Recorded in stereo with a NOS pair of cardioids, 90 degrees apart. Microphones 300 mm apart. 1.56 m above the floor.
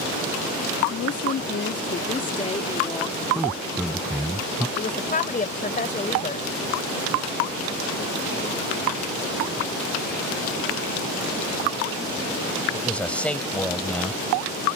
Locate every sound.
0.9 s a woman speaking: 55° left; by 3.2 s 10° left
3.4 s a man speaking: 5° right
4.8 s a woman speaking: 25° left
12.7 s a man speaking: 5° left